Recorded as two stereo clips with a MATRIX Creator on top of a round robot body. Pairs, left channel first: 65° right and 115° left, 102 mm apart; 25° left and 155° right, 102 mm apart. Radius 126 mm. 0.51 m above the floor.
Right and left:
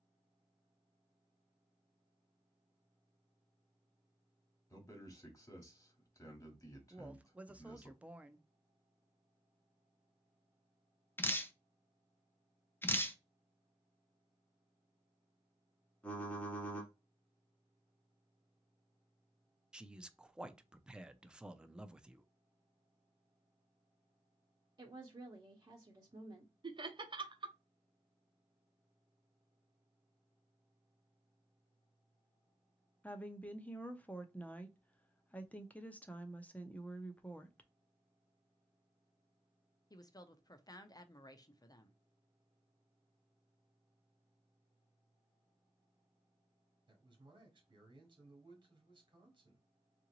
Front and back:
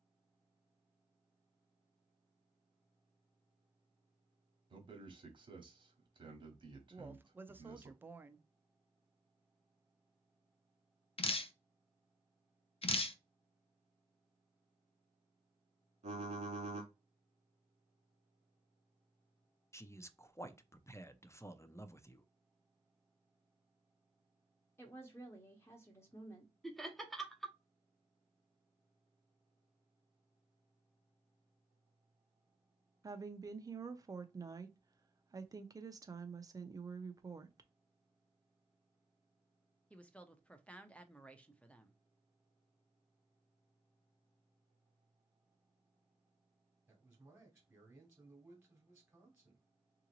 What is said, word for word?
No better success attended the attempt. Wolf was a soldier born. She is quite prepared to fall in love with you. It was really a hazardous moment. Having been here a fortnight, I think it is time I sent you a report. He was filled with profound admiration for them. That was my experience in the woods of Wisconsin.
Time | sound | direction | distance
4.7 | a man speaking | 125° right | 1.5 m
6.9 | a woman speaking | 170° left | 0.6 m
11.2 | dripping | straight ahead | 0.6 m
16.0 | typing on a keyboard | 145° right | 1.1 m
19.7 | a man speaking | 40° left | 0.7 m
24.8 | a woman speaking | 75° left | 1.1 m
26.6 | laughter | 110° left | 0.9 m
33.0 | a woman speaking | 135° right | 0.8 m
39.9 | a woman speaking | 50° right | 0.8 m
46.9 | a man speaking | 140° left | 1.9 m